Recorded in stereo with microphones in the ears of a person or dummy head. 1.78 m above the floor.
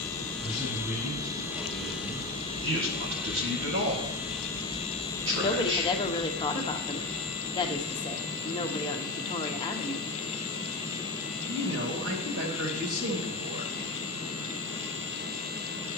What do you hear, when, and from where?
0.4 s a man speaking: 5° left (ahead or behind), 3.5 m; by 2.3 s 15° right (ahead or behind), 3.5 m
2.6 s a man speaking: 80° right, 2 m
5.4 s a woman speaking: 25° left (ahead or behind), 0.9 m
11.5 s a man speaking: 80° right, 1.8 m